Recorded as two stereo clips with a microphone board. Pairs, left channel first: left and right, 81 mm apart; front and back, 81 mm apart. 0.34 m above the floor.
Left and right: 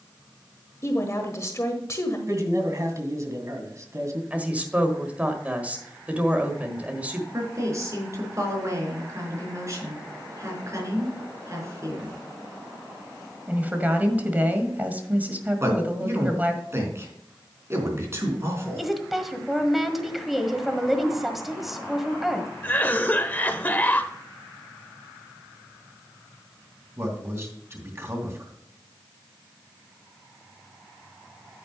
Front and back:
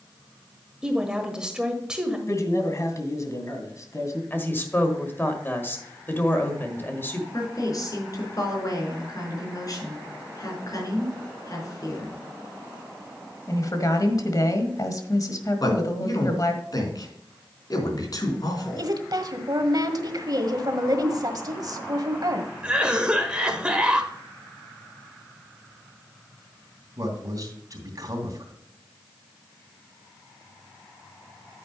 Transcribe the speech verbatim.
He went out and destroyed two hundred... But you never have to use it in earnest. There's... As he spoke or thought thus, the door opened, and the super... Her face seemed to fall away in a kind of emotion, half cunning, half fear. And you forgot him today? Asked Missus Pepper but with a look at her black... think it would be too awful. Is it better for a man to be created from a living substance or from earth? What was to become of her?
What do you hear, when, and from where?
0.8 s a woman speaking: 105° left, 1.5 m
2.3 s a man speaking: 45° right, 2 m
4.3 s a woman speaking: 35° right, 1.6 m
7.3 s a woman speaking: 40° right, 4.5 m
13.5 s a woman speaking: 25° right, 1.7 m
15.6 s a man speaking: 35° right, 3.5 m
18.8 s a woman speaking: 175° right, 1.5 m
22.6 s a cough: 120° left, 0.9 m
27.0 s a man speaking: 145° right, 3 m